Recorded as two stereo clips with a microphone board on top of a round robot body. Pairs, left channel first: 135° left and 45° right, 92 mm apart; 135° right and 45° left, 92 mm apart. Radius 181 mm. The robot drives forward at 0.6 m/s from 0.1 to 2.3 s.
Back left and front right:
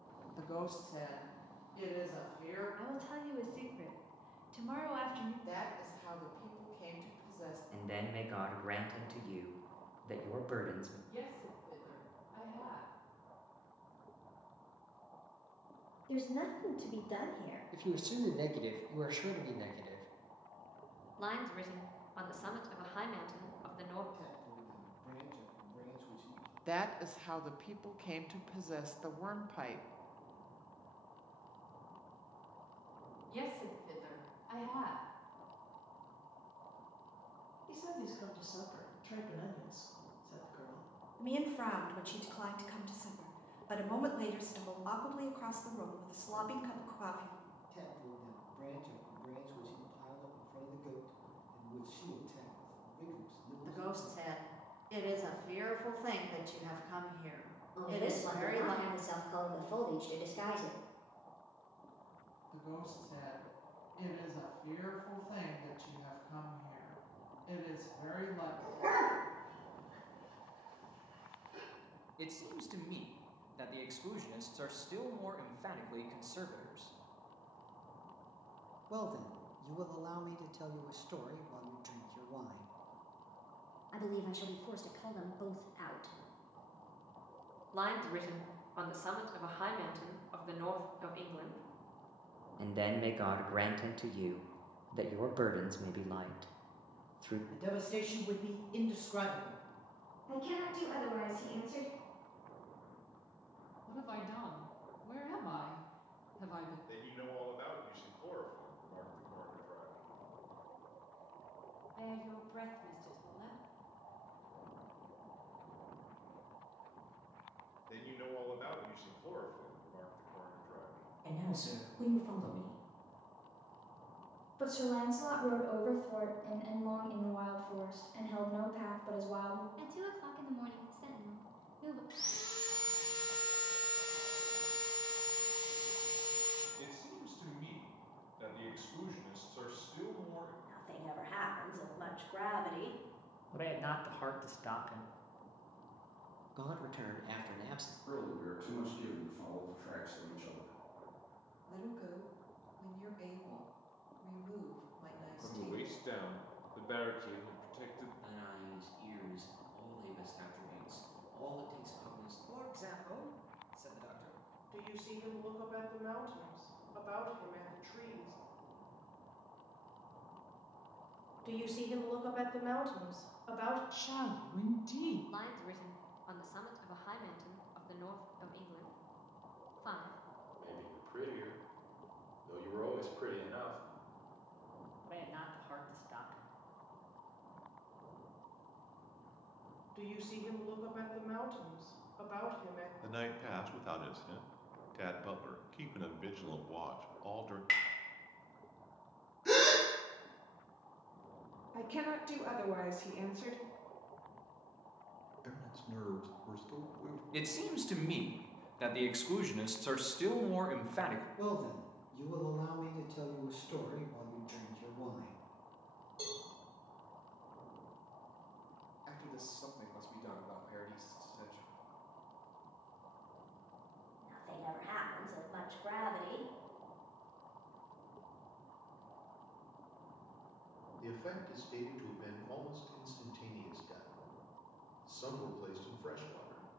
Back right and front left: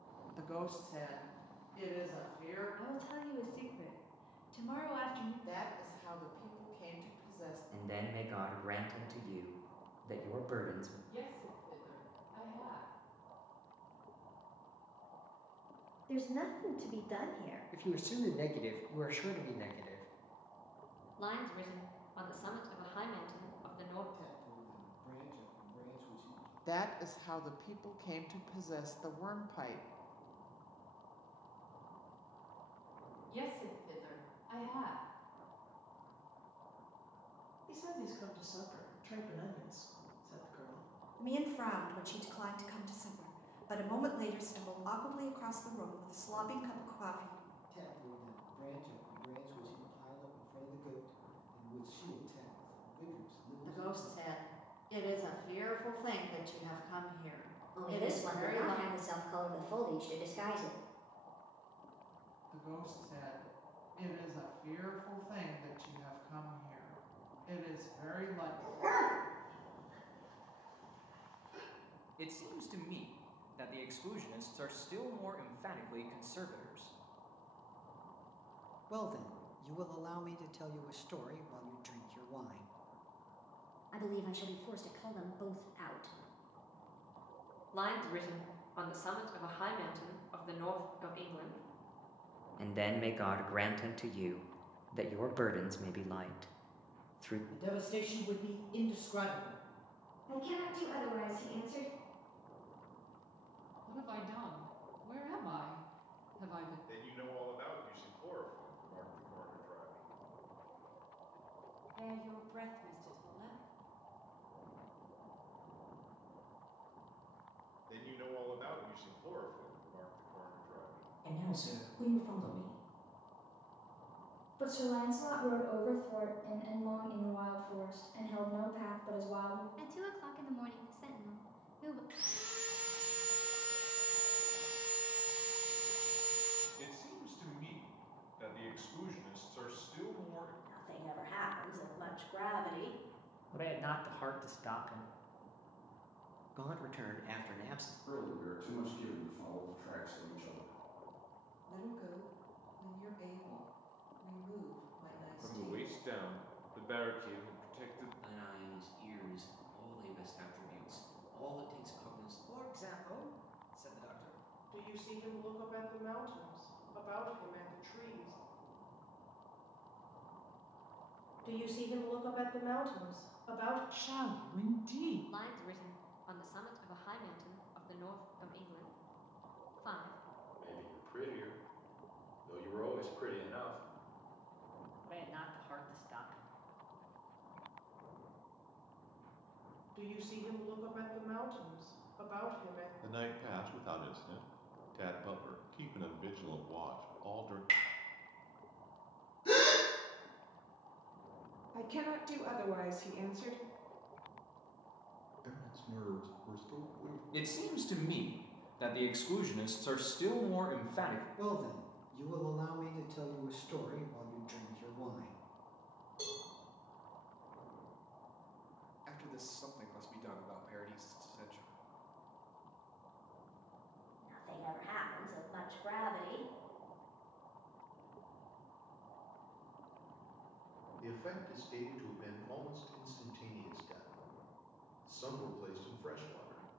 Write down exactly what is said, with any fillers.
The ghost said, "It is a fear." I will tell you a secret. Tomorrow afternoon... That is how the people came to possess... And then may God grant unto you that your burdens... Yes, said Fiddler, I have. There's nothing to be done here. If you assume the negative, you are sure to be negative. Lines written on the summit of a high mountain of the north... That is how the people came to possess the worm pipe. Yes, said Fiddler, I have. He says he's come to supper, tripe and onions, said the girl. Mian frowned when she declined to come to supper, but a moment later stumbled awkwardly across the room with a slopping cup of coffee. Tactfully, then, a branch after branch was he piled up in front of the goat, and with she attacked with vigorous liberty. The ghost said, "It is a fearful thing that you have come here. Only it this one did not have the self-coloring foliage to disguise it." The ghost said, "It is a fearful thing that you have come here. It is very likely." It seems to me that the exclusionists are still more emphatically conservators. Well then, you will allow me to tell you a story while you drink your wine. I believe I shall be forced to call them both out. Lines written on the summit of a high mountain of the north of England. And then may God grant unto you that your burdens may be light. Through the devastation would be indescribable. I cannot do otherwise, he answered. What have I done? Where am I? Have I been... Then you know all about using chloroform, remarked the coroner dryly. Bear your breath, Mister Toller. Then you know all about using chloroform, remarked the coroner dryly. And now, sir, will you follow me? But Sir Lancelot rode over thwart and endlong in the wild forest, and held no path but his wild... At two o'clock in the morning, the sentinel, who... It seems to me that the exclusionists are still more... Nothing ever happens of much gravity. But I had not the heart to stop him. Gaunt returned after an absence. Early, we are too much given to follow the tracks of each other. Little goat, when you're able, remove my nice From table. The waist down, the barricade had protected... Thine eyes, ears, all thy best attributes, all that takes cognizance. For example, said the doctor. Do you see him look up at the mountains, about him at the trees? Do you see him look up at the mountains, about... Shall you indeed? Lines written on the summit of a high mountain of the north of England. Five. Maybe you're prettier, though you were always pretty enough. But I had not the heart to stop him. Do you see him look up at the mountains, about him at... The night passed without incident, Tad Butler keeping a vigilant watch all during... I cannot do otherwise, he answered. Emmets' nerves were still quivering. It seems to me that the exclusionists are still more emphatic. Well then, you will allow me to tell you a story while you drink your wine. After this, something must be done about Paradis' dissension. Nothing ever happens of much gravity. The effect is stated to have been almost instantaneous death. Some were placed in fresh water,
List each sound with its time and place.
0.4 s a woman speaking: 135° left, 0.6 m; by 2.7 s 170° left, 1.4 m
2.8 s a woman speaking: 120° right, 0.7 m
5.5 s a woman speaking: 175° right, 1.6 m
7.7 s a man speaking: 25° left, 0.9 m
11.1 s a woman speaking: straight behind, 2 m
16.1 s a woman speaking: 150° left, 1.1 m
17.7 s a man speaking: 75° right, 0.6 m
21.2 s a woman speaking: 140° right, 0.9 m
24.1 s a man speaking: 120° right, 1.7 m
26.7 s a woman speaking: 120° right, 0.5 m
33.3 s a woman speaking: 145° right, 2 m
37.7 s a woman speaking: 160° left, 1.0 m
41.2 s a woman speaking: 170° right, 1.0 m
47.7 s a man speaking: 150° right, 1.7 m
53.6 s a woman speaking: 110° right, 1.1 m
57.8 s a woman speaking: 125° left, 1.5 m
62.5 s a woman speaking: 115° left, 1.6 m
68.6 s a dog barking: 15° right, 0.6 m
72.2 s a man speaking: 10° right, 0.6 m
78.9 s a man speaking: 45° right, 0.6 m
83.9 s a woman speaking: 175° left, 0.6 m
87.7 s a woman speaking: 90° right, 1.1 m
92.6 s a man speaking: 50° right, 0.6 m
97.5 s a man speaking: 150° right, 0.9 m
100.3 s a woman speaking: 145° right, 1.7 m
103.9 s a woman speaking: 80° left, 0.6 m
106.9 s a man speaking: 170° left, 1.8 m
112.0 s a woman speaking: 95° left, 1.0 m
117.9 s a man speaking: 85° left, 1.0 m
121.2 s a man speaking: 105° right, 2 m
124.6 s a woman speaking: 145° right, 1.6 m
129.8 s a woman speaking: 55° right, 0.8 m
132.1 s sawing: 115° left, 0.7 m
136.8 s a man speaking: 60° right, 1.3 m
140.6 s a woman speaking: 160° right, 1.4 m
143.5 s a man speaking: straight behind, 0.7 m
146.6 s a man speaking: 20° right, 0.6 m
148.1 s a man speaking: 165° right, 1.6 m
151.7 s a woman speaking: 135° right, 2 m
155.4 s a man speaking: 105° left, 0.6 m
158.2 s a man speaking: 40° right, 1.3 m
162.5 s a man speaking: 90° right, 1.2 m
164.7 s a woman speaking: 110° right, 2 m
171.4 s a woman speaking: 135° right, 1.4 m
173.9 s a woman speaking: 100° left, 0.7 m
175.3 s a woman speaking: straight behind, 0.7 m
180.6 s a man speaking: 75° right, 1.4 m
185.0 s a man speaking: 15° right, 1.1 m
189.9 s a woman speaking: 70° left, 1.0 m
193.0 s a man speaking: 40° left, 0.6 m
197.7 s tapping: 50° left, 0.5 m
199.4 s a gasp: 135° right, 1.2 m
201.7 s a woman speaking: 15° left, 0.7 m
205.4 s a man speaking: 50° left, 1.0 m
207.3 s a man speaking: 130° right, 0.7 m
211.4 s a man speaking: 155° left, 1.2 m
216.2 s a cowbell: 25° right, 0.8 m
219.1 s a man speaking: 135° left, 1.0 m
224.2 s a woman speaking: 95° right, 1.6 m
231.0 s a man speaking: 165° left, 1.7 m